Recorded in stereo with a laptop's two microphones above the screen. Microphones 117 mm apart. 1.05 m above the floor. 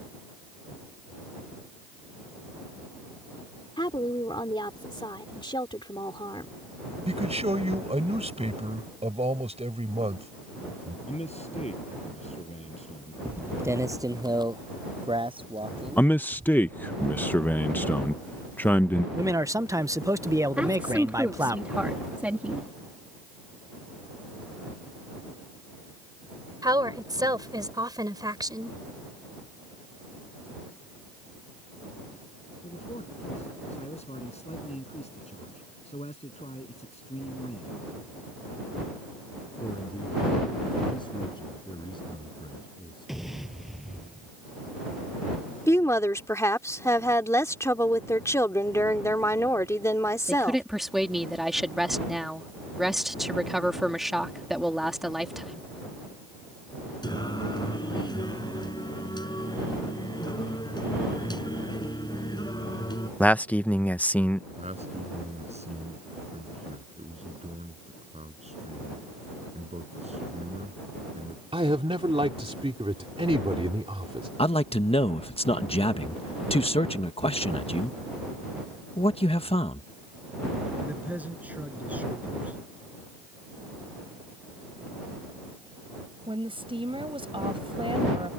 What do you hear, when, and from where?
3.8 s a woman speaking: 50° left (ahead or behind)
7.1 s a man speaking: 70° right (ahead or behind)
11.1 s a man speaking: 75° left (ahead or behind)
13.2 s footsteps: 15° right (ahead or behind); by 16.9 s 60° right (ahead or behind)
16.0 s a man speaking: 15° left (ahead or behind)
19.1 s a man speaking: 30° right (ahead or behind)
20.6 s a woman speaking: 10° right (ahead or behind)
26.6 s a woman speaking: 35° right (ahead or behind)
32.6 s a man speaking: 75° left (ahead or behind)
39.6 s a man speaking: 45° left (ahead or behind)
43.1 s an explosion: 5° right (ahead or behind)
45.7 s a woman speaking: 25° left (ahead or behind)
50.3 s a woman speaking: centre (ahead or behind)
57.0 s singing: 40° left (ahead or behind)
63.2 s a man speaking: 15° left (ahead or behind)
64.6 s a man speaking: 75° right (ahead or behind)
71.5 s a man speaking: 60° right (ahead or behind)
74.4 s a man speaking: 60° left (ahead or behind)
80.8 s a man speaking: 15° right (ahead or behind)
86.3 s a woman speaking: 55° right (ahead or behind)